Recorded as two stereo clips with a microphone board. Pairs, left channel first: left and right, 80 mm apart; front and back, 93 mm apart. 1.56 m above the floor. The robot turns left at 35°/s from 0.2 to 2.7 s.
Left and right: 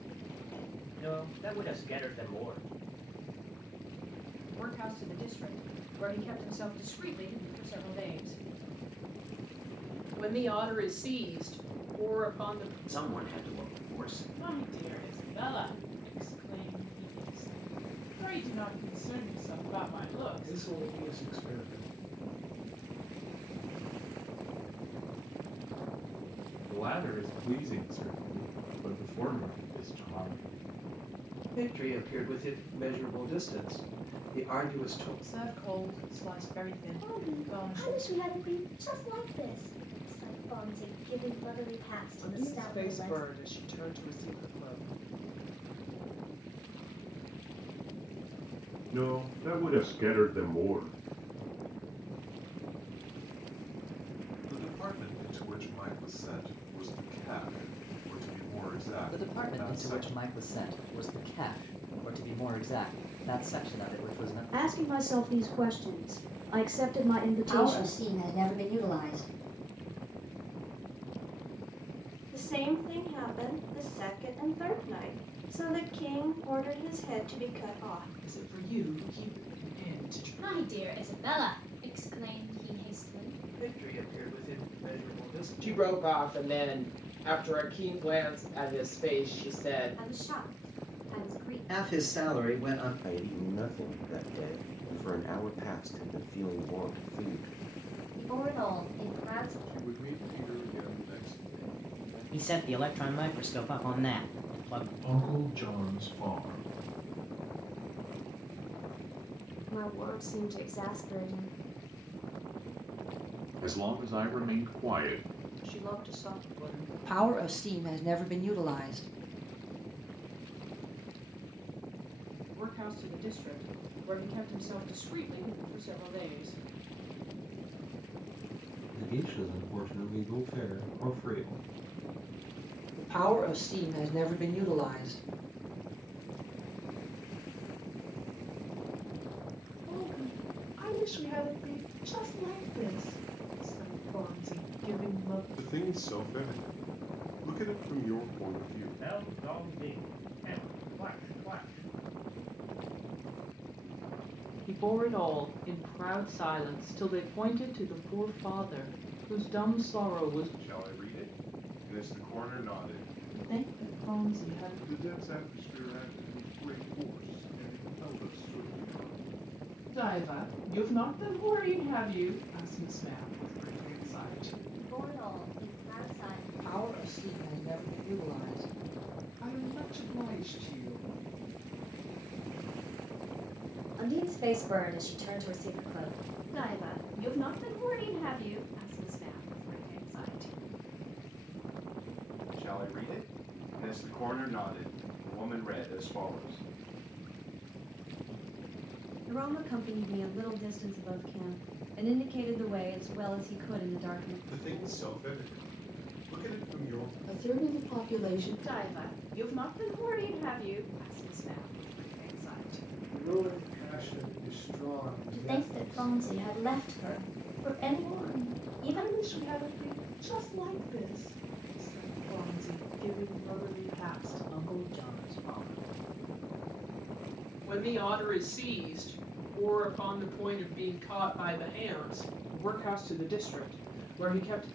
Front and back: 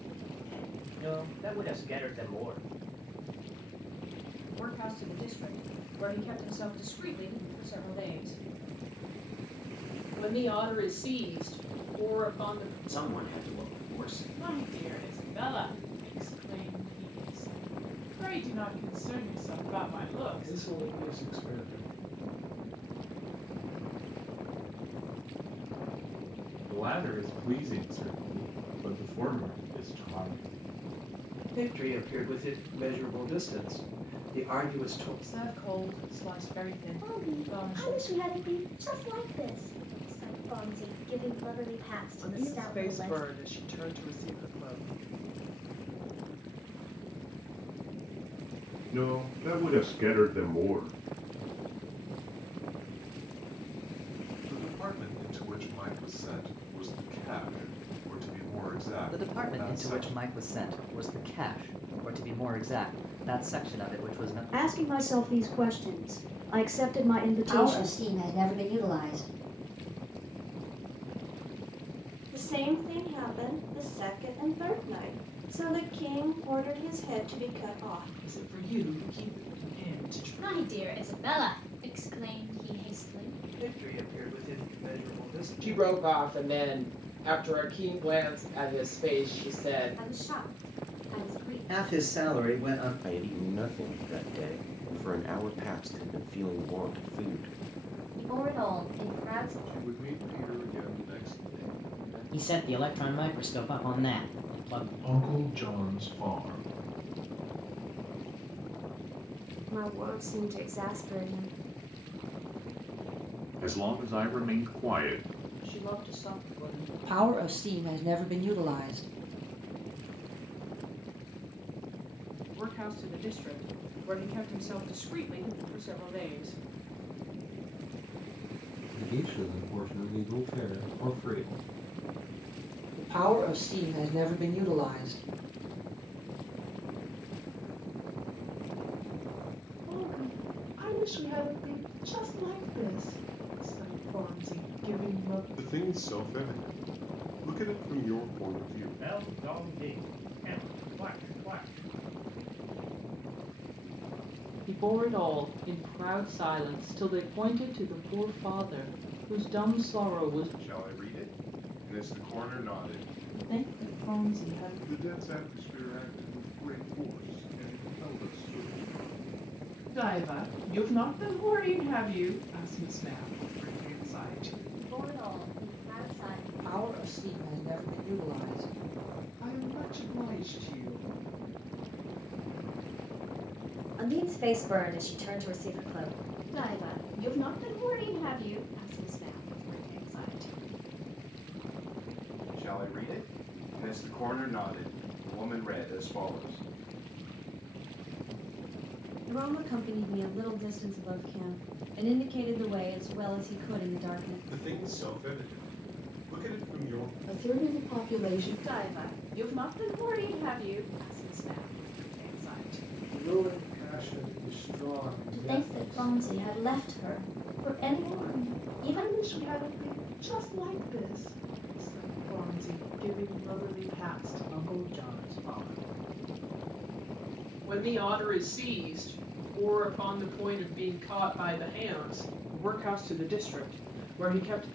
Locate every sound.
1.0 s a man speaking: 155° left, 1.7 m; by 2.7 s 95° left, 1.7 m
4.5 s a woman speaking: 20° left, 1.1 m
10.2 s a woman speaking: 10° right, 0.7 m
12.9 s a man speaking: 15° left, 1.2 m
14.4 s a woman speaking: 90° left, 0.6 m
20.4 s a man speaking: 5° left, 1.4 m
26.7 s a man speaking: 130° left, 1.2 m
31.6 s a man speaking: 130° left, 1.7 m
35.2 s a woman speaking: 45° left, 1.1 m
37.0 s a woman speaking: 105° left, 1.2 m
42.2 s a woman speaking: 75° left, 0.5 m
48.9 s a man speaking: 150° right, 0.8 m
54.5 s a man speaking: 100° left, 2.5 m
59.1 s a man speaking: 100° left, 0.7 m
64.5 s a woman speaking: 120° right, 0.9 m
67.3 s a woman speaking: 95° left, 2.5 m
72.3 s a woman speaking: 165° left, 1.1 m
78.2 s a woman speaking: 75° left, 1.7 m
80.4 s a woman speaking: 125° right, 1.0 m
83.6 s a man speaking: 140° left, 1.7 m
85.6 s a woman speaking: 155° left, 1.6 m
90.0 s a woman speaking: 55° left, 1.2 m
91.7 s a man speaking: 175° left, 1.3 m
93.0 s a man speaking: 90° left, 0.5 m
98.2 s a woman speaking: 130° left, 1.9 m
99.7 s a man speaking: 95° left, 2 m
102.3 s a man speaking: 15° left, 0.6 m
105.0 s a man speaking: 90° left, 2.5 m
109.7 s a woman speaking: 120° left, 0.6 m
113.6 s a man speaking: 120° right, 0.6 m
115.6 s a woman speaking: 5° left, 0.9 m
116.9 s a woman speaking: 175° left, 0.6 m
122.5 s a woman speaking: 100° right, 0.7 m
128.9 s a man speaking: 30° left, 1.4 m
133.0 s a woman speaking: 165° left, 1.2 m
139.9 s a woman speaking: 165° left, 1.1 m
145.5 s a man speaking: 50° left, 0.6 m
149.0 s a man speaking: 140° left, 1.4 m
154.7 s a woman speaking: 160° left, 0.8 m
160.6 s a man speaking: 90° left, 1.8 m
163.3 s a woman speaking: 35° left, 0.7 m
164.9 s a man speaking: 50° left, 1.1 m
169.9 s a woman speaking: 75° left, 1.8 m
174.8 s a woman speaking: 135° left, 0.7 m
176.5 s a woman speaking: 130° left, 1.1 m
179.4 s a woman speaking: 10° left, 1.2 m
184.0 s a woman speaking: 120° right, 0.9 m
186.5 s a woman speaking: 30° left, 0.8 m
192.6 s a man speaking: 65° left, 1.0 m
199.3 s a woman speaking: 160° right, 1.0 m
204.5 s a man speaking: 140° left, 2.0 m
207.3 s a woman speaking: 65° left, 1.6 m
208.6 s a woman speaking: 150° left, 1.3 m
213.1 s a man speaking: 150° left, 2 m
215.3 s a woman speaking: 15° left, 1.4 m
218.0 s a woman speaking: 105° left, 1.7 m
224.5 s a man speaking: 115° left, 0.8 m
227.7 s a woman speaking: 150° left, 2.5 m
232.5 s a woman speaking: 105° left, 0.8 m